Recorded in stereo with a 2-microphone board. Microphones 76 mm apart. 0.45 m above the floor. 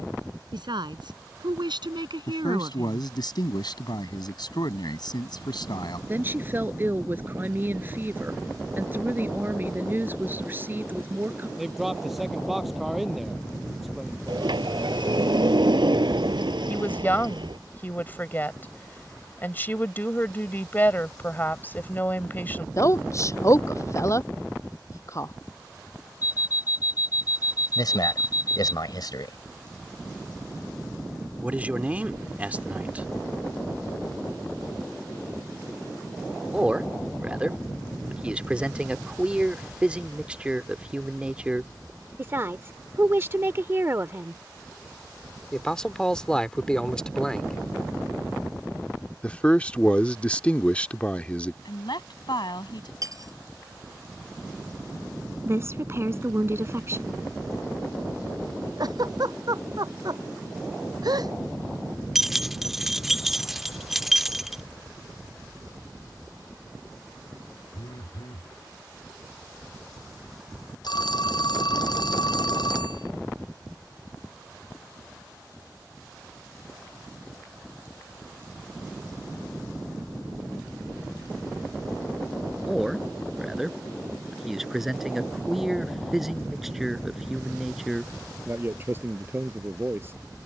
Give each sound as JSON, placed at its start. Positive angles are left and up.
{"t": 0.5, "sound": "a woman speaking", "side_deg": -75}
{"t": 2.3, "sound": "a man speaking", "side_deg": 70}
{"t": 6.1, "sound": "a woman speaking", "side_deg": -25}
{"t": 11.6, "sound": "a man speaking", "side_deg": 0}
{"t": 14.3, "sound": "a sliding door", "side_deg": -80}
{"t": 16.7, "sound": "a woman speaking", "side_deg": 25}
{"t": 22.8, "sound": "a woman speaking", "side_deg": 40}
{"t": 26.2, "sound": "an alarm clock", "side_deg": 55}
{"t": 27.8, "sound": "a man speaking", "side_deg": 60}
{"t": 31.4, "sound": "a man speaking", "side_deg": -20}
{"t": 36.5, "sound": "a man speaking", "side_deg": -15}
{"t": 42.2, "sound": "a woman speaking", "side_deg": -35}
{"t": 45.5, "sound": "a man speaking", "side_deg": 10}
{"t": 49.2, "sound": "a man speaking", "side_deg": 15}
{"t": 51.6, "sound": "a woman speaking", "side_deg": 75}
{"t": 53.0, "sound": "cutlery clinking", "side_deg": -50}
{"t": 55.5, "sound": "a woman speaking", "side_deg": -35}
{"t": 58.8, "sound": "a giggle", "side_deg": -60}
{"t": 62.1, "sound": "keys jangling", "side_deg": -5}
{"t": 67.7, "sound": "a phone buzzing", "side_deg": 70}
{"t": 70.8, "sound": "a phone ringing", "side_deg": 65}
{"t": 82.7, "sound": "a man speaking", "side_deg": -5}
{"t": 88.5, "sound": "a man speaking", "side_deg": -30}